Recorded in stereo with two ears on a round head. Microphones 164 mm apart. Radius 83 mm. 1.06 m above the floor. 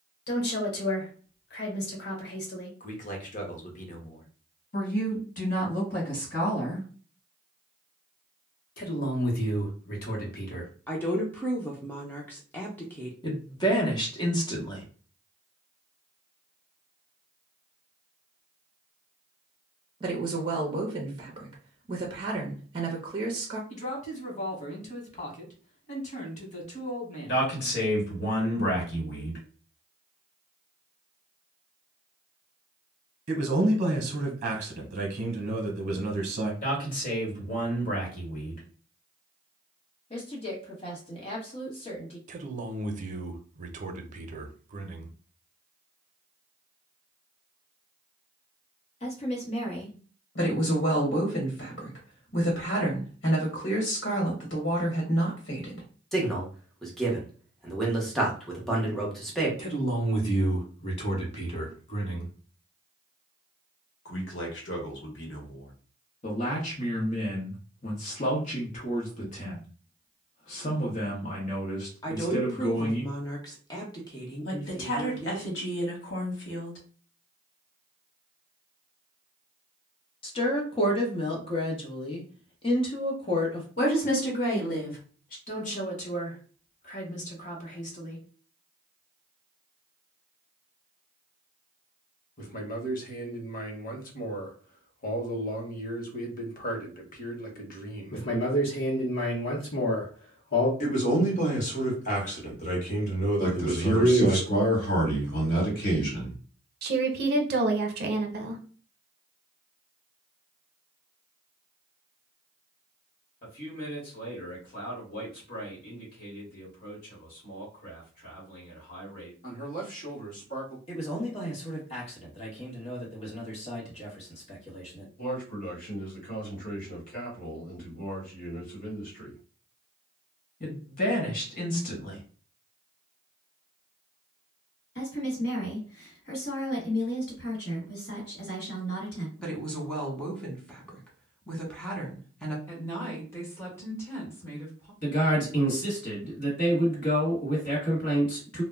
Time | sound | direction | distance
0.3 | a woman speaking | 60° left (ahead or behind) | 1.0 m
2.8 | a man speaking | 45° left (ahead or behind) | 0.7 m
4.7 | a woman speaking | 50° left (ahead or behind) | 1.6 m
8.8 | a man speaking | 50° left (ahead or behind) | 0.9 m
10.9 | a woman speaking | 10° left (ahead or behind) | 0.5 m
13.2 | a woman speaking | 25° left (ahead or behind) | 0.7 m
20.0 | a woman speaking | 25° right (ahead or behind) | 0.6 m
23.7 | a man speaking | 40° left (ahead or behind) | 1.0 m
27.3 | a man speaking | 55° left (ahead or behind) | 1.4 m
33.3 | a man speaking | 40° right (ahead or behind) | 0.9 m
36.6 | a man speaking | 45° left (ahead or behind) | 1.4 m
40.1 | a woman speaking | 30° left (ahead or behind) | 1.2 m
42.3 | a man speaking | 45° right (ahead or behind) | 0.5 m
49.0 | a woman speaking | 35° left (ahead or behind) | 0.9 m
50.4 | a woman speaking | 70° left (ahead or behind) | 1.0 m
56.1 | a man speaking | centre (ahead or behind) | 0.8 m
59.6 | a man speaking | 35° left (ahead or behind) | 1.1 m
64.0 | a man speaking | 70° left (ahead or behind) | 1.0 m
66.2 | a man speaking | 40° left (ahead or behind) | 0.9 m
72.0 | a woman speaking | 20° left (ahead or behind) | 0.8 m
74.5 | a woman speaking | 70° left (ahead or behind) | 1.2 m
80.2 | a woman speaking | 30° left (ahead or behind) | 0.8 m
83.8 | a woman speaking | 50° left (ahead or behind) | 1.3 m
85.5 | a woman speaking | 40° left (ahead or behind) | 0.9 m
92.4 | a man speaking | 50° left (ahead or behind) | 0.8 m
98.1 | a man speaking | 80° left | 0.8 m
100.8 | a man speaking | 40° left (ahead or behind) | 1.2 m
103.4 | a man speaking | 55° left (ahead or behind) | 1.4 m
106.8 | a woman speaking | 60° right (ahead or behind) | 0.7 m
113.4 | a man speaking | 55° left (ahead or behind) | 1.3 m
119.4 | a man speaking | 45° left (ahead or behind) | 1.1 m
120.9 | a man speaking | 35° left (ahead or behind) | 1.2 m
125.2 | a man speaking | 45° left (ahead or behind) | 1.5 m
130.6 | a woman speaking | 50° left (ahead or behind) | 1.2 m
134.9 | a woman speaking | 55° left (ahead or behind) | 1.5 m
139.4 | a woman speaking | 5° left (ahead or behind) | 0.9 m
142.7 | a woman speaking | 15° left (ahead or behind) | 1.1 m
145.0 | a man speaking | 55° left (ahead or behind) | 1.5 m